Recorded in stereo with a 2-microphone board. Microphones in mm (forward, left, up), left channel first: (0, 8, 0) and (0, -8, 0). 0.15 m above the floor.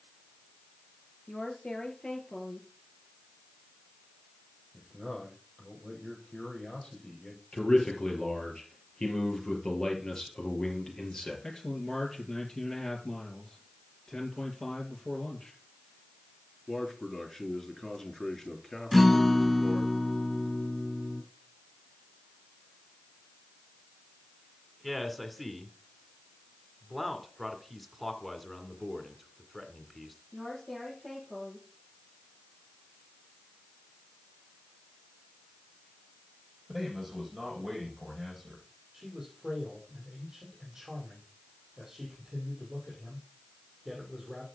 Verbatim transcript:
Yours very faithfully. If not, don't let your curiosity get terrifically large. He moved with the lightness of a winged insect. Excellent march of nineteen and a half miles. ten point five before lunch. Large production is the concentration of capital. Yes, I see. Blount brought a piece clockwise around the board and took the threatening piece. Yours very faithfully. But Amos was not waiting for an answer. She was frail and ancient and charming as she continued to look at him, yet it was wrapped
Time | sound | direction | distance
1.3 | a woman speaking | 60° left (ahead or behind) | 2.5 m
4.7 | a man speaking | 50° left (ahead or behind) | 5.5 m
7.5 | a man speaking | 60° left (ahead or behind) | 3 m
11.4 | a man speaking | 55° left (ahead or behind) | 3 m
16.7 | a man speaking | 35° left (ahead or behind) | 2.0 m
18.9 | a guitar | 15° left (ahead or behind) | 1.4 m
24.8 | a man speaking | 10° left (ahead or behind) | 1.8 m
30.3 | a woman speaking | 25° left (ahead or behind) | 6 m
36.7 | a man speaking | 15° left (ahead or behind) | 6 m
38.9 | a man speaking | 15° right (ahead or behind) | 5 m